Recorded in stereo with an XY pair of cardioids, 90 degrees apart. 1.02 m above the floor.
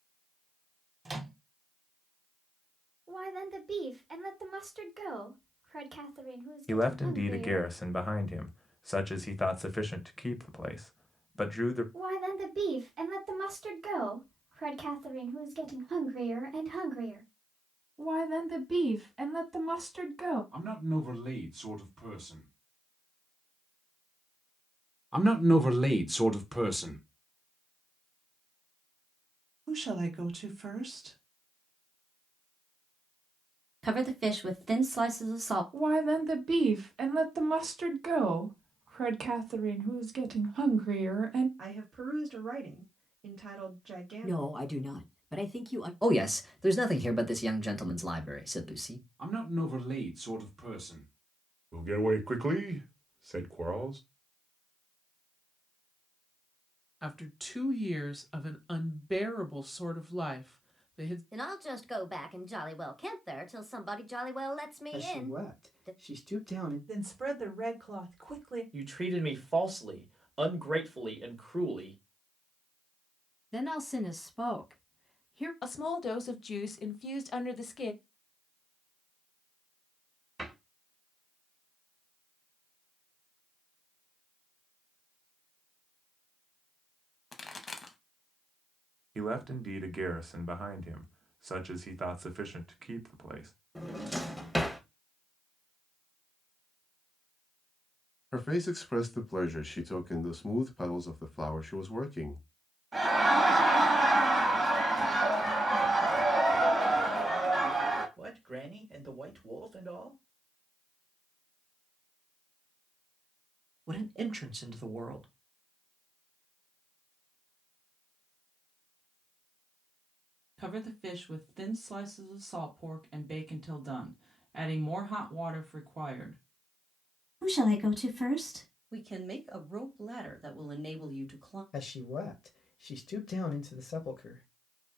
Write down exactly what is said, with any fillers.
Why then the beef, and let the mustard go? Cried Catherine, who was He left indeed a garrison behind him, such as he thought sufficient to keep the place, but drew the... Why then the beef, and let the mustard go? Cried Catherine, who was getting hungrier and hungrier. Why then the beef, and let the mustard go? I'm not an overlaid sort of person. I'm not an overlaid sort of person. Who shall I go to first? Cover the fish with thin slices of salt. Why then the beef, and let the mustard go? Cried Catherine, who was getting hungrier and... I have perused a writing entitled Gigantic... No, I do not. But I think you... Un- oh, yes. There's nothing here but this young gentleman's library, said Lucy. I'm not an overlaid sort of person. We'll get away quickly, said Quarles. After two years of an unbearable sort of life, they had... And I'll just go back and jolly well camp there till somebody jolly well lets me As in. She wept. She stooped down and... Then spread the red cloth quickly. You treated me falsely, ungratefully, and cruelly. Then Alcinous spoke. Here, a small dose of juice infused under the skin. He left indeed a garrison behind him, such as he thought sufficient to keep the place. Her face expressed the pleasure she took in the smooth petals of the flower she was working. What, Granny, and the white wolf and all? What an entrance into the world. Cover the fish with thin slices of salt pork and bake until done, adding more hot water if required. Who shall I go to first? We can make a rope ladder that will enable you to climb. As she wept, she stooped down into the sepulchre.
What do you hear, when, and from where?
1.1 s a microwave: 30° right, 0.7 m
3.1 s a woman speaking: 35° right, 1.0 m
6.7 s a man speaking: 15° left, 0.6 m
11.9 s a woman speaking: 60° right, 1.1 m
18.0 s a woman speaking: 25° right, 1.3 m
20.5 s a man speaking: 65° right, 1.0 m
25.1 s a man speaking: 10° right, 0.5 m
29.7 s a woman speaking: 50° right, 0.9 m
33.8 s a woman speaking: 40° right, 0.7 m
35.7 s a woman speaking: 60° right, 0.7 m
41.6 s a woman speaking: 60° right, 0.8 m
44.2 s a woman speaking: 5° left, 0.8 m
46.0 s a man speaking: 10° right, 0.7 m
49.2 s a man speaking: 45° right, 0.8 m
51.7 s a man speaking: 25° right, 0.8 m
57.0 s a woman speaking: 5° right, 0.7 m
61.3 s a woman speaking: 5° right, 0.7 m
64.9 s a man speaking: 10° right, 1.1 m
66.9 s a woman speaking: 45° right, 1.1 m
68.7 s a man speaking: 30° right, 0.9 m
73.5 s a woman speaking: 5° left, 0.8 m
75.6 s a woman speaking: 50° left, 0.5 m
80.4 s a cupboard door: 20° right, 1.2 m
87.3 s a pop: 35° left, 0.6 m
89.2 s a man speaking: 45° right, 0.7 m
93.8 s a drawer: straight ahead, 0.7 m
98.3 s a man speaking: 15° left, 0.7 m
102.9 s laughter: 25° right, 1.3 m
108.2 s a man speaking: 40° right, 1.1 m
113.9 s a man speaking: 45° right, 0.8 m
120.6 s a woman speaking: 45° right, 0.7 m
127.4 s a woman speaking: 10° right, 0.9 m
128.9 s a woman speaking: 35° right, 1.2 m
131.7 s a man speaking: 70° left, 0.5 m